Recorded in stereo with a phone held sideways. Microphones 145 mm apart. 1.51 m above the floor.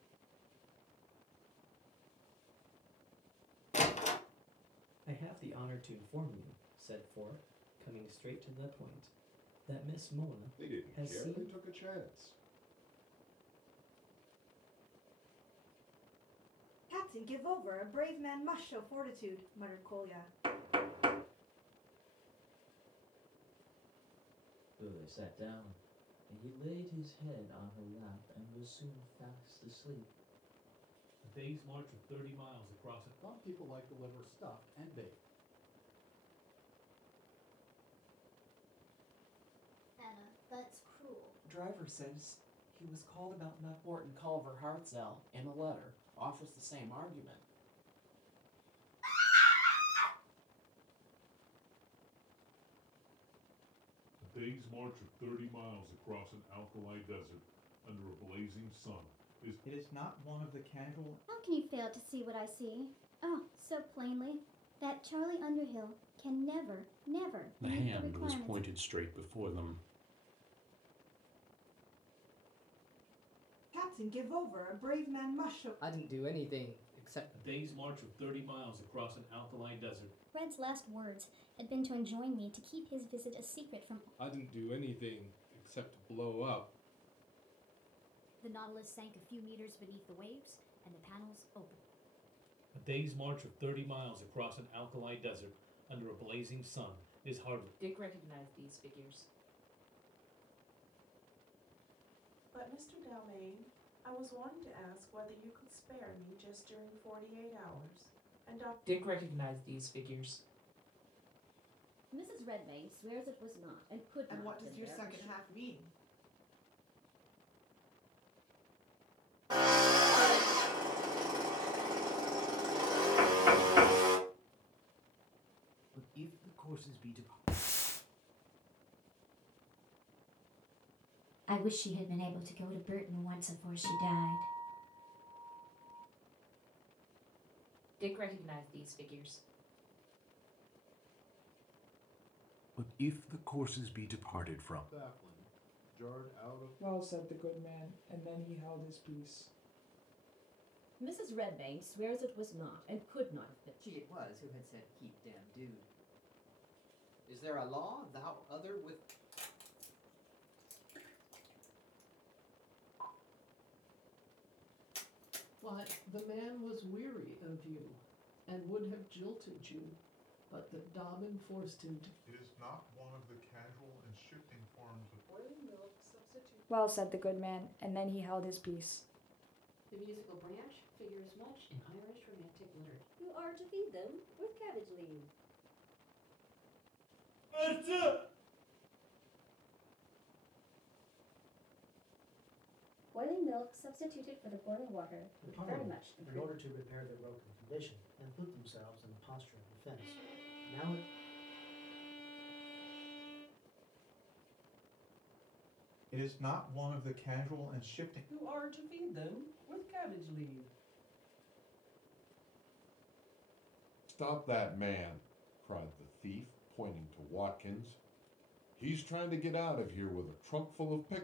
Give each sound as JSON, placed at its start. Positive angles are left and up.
{"t": 3.7, "sound": "a door slam", "side_deg": 55, "distance_m": 0.7}
{"t": 5.1, "sound": "a man speaking", "side_deg": -50, "distance_m": 1.1}
{"t": 10.6, "sound": "a man speaking", "side_deg": -50, "distance_m": 3.0}
{"t": 16.9, "sound": "a woman speaking", "side_deg": 65, "distance_m": 1.5}
{"t": 20.4, "sound": "knocking", "side_deg": -35, "distance_m": 0.5}
{"t": 24.8, "sound": "a man speaking", "side_deg": -35, "distance_m": 1.6}
{"t": 31.2, "sound": "a man speaking", "side_deg": -20, "distance_m": 1.9}
{"t": 33.2, "sound": "a man speaking", "side_deg": 40, "distance_m": 0.9}
{"t": 40.0, "sound": "a woman speaking", "side_deg": -25, "distance_m": 2.5}
{"t": 41.4, "sound": "a woman speaking", "side_deg": -10, "distance_m": 2.0}
{"t": 43.8, "sound": "a woman speaking", "side_deg": -50, "distance_m": 3.0}
{"t": 49.0, "sound": "a scream", "side_deg": 20, "distance_m": 1.9}
{"t": 54.2, "sound": "a man speaking", "side_deg": -25, "distance_m": 1.4}
{"t": 59.6, "sound": "a man speaking", "side_deg": 55, "distance_m": 0.6}
{"t": 61.3, "sound": "a woman speaking", "side_deg": -30, "distance_m": 0.8}
{"t": 67.6, "sound": "a man speaking", "side_deg": -50, "distance_m": 0.7}
{"t": 73.7, "sound": "a woman speaking", "side_deg": -40, "distance_m": 2.5}
{"t": 75.8, "sound": "a man speaking", "side_deg": 20, "distance_m": 0.9}
{"t": 77.3, "sound": "a man speaking", "side_deg": -45, "distance_m": 2.5}
{"t": 80.3, "sound": "a woman speaking", "side_deg": -40, "distance_m": 0.6}
{"t": 84.2, "sound": "a man speaking", "side_deg": 60, "distance_m": 0.8}
{"t": 88.4, "sound": "a woman speaking", "side_deg": 15, "distance_m": 0.7}
{"t": 92.7, "sound": "a man speaking", "side_deg": -60, "distance_m": 1.0}
{"t": 97.8, "sound": "a woman speaking", "side_deg": -10, "distance_m": 2.5}
{"t": 102.5, "sound": "a woman speaking", "side_deg": -15, "distance_m": 3.5}
{"t": 108.9, "sound": "a woman speaking", "side_deg": -30, "distance_m": 2.5}
{"t": 112.1, "sound": "a woman speaking", "side_deg": -35, "distance_m": 0.6}
{"t": 114.3, "sound": "a woman speaking", "side_deg": 45, "distance_m": 1.5}
{"t": 119.5, "sound": "a drill", "side_deg": -30, "distance_m": 3.0}
{"t": 123.2, "sound": "knocking", "side_deg": -25, "distance_m": 1.5}
{"t": 126.0, "sound": "a man speaking", "side_deg": 10, "distance_m": 1.4}
{"t": 127.5, "sound": "a hiss", "side_deg": 20, "distance_m": 0.7}
{"t": 131.5, "sound": "a woman speaking", "side_deg": 65, "distance_m": 1.8}
{"t": 133.8, "sound": "a guitar", "side_deg": 55, "distance_m": 1.3}
{"t": 138.0, "sound": "a woman speaking", "side_deg": -10, "distance_m": 2.5}
{"t": 142.8, "sound": "a man speaking", "side_deg": 15, "distance_m": 0.5}
{"t": 144.9, "sound": "a man speaking", "side_deg": 40, "distance_m": 0.9}
{"t": 146.8, "sound": "a woman speaking", "side_deg": 55, "distance_m": 0.8}
{"t": 151.0, "sound": "a woman speaking", "side_deg": -50, "distance_m": 1.4}
{"t": 153.8, "sound": "a woman speaking", "side_deg": 25, "distance_m": 1.2}
{"t": 157.3, "sound": "a man speaking", "side_deg": 30, "distance_m": 1.5}
{"t": 159.1, "sound": "a crack", "side_deg": 40, "distance_m": 1.5}
{"t": 165.6, "sound": "a woman speaking", "side_deg": 60, "distance_m": 1.2}
{"t": 172.3, "sound": "a man speaking", "side_deg": 5, "distance_m": 2.5}
{"t": 175.3, "sound": "a woman speaking", "side_deg": -30, "distance_m": 3.0}
{"t": 176.7, "sound": "a woman speaking", "side_deg": 10, "distance_m": 0.6}
{"t": 179.9, "sound": "a woman speaking", "side_deg": 60, "distance_m": 1.7}
{"t": 183.2, "sound": "a woman speaking", "side_deg": -15, "distance_m": 3.0}
{"t": 187.5, "sound": "a scream", "side_deg": -55, "distance_m": 1.9}
{"t": 193.1, "sound": "a woman speaking", "side_deg": -15, "distance_m": 3.0}
{"t": 195.4, "sound": "a man speaking", "side_deg": 40, "distance_m": 1.7}
{"t": 200.0, "sound": "a violin", "side_deg": 0, "distance_m": 2.5}
{"t": 206.1, "sound": "a man speaking", "side_deg": -40, "distance_m": 3.0}
{"t": 208.3, "sound": "a woman speaking", "side_deg": -10, "distance_m": 3.5}
{"t": 214.1, "sound": "a man speaking", "side_deg": 50, "distance_m": 0.8}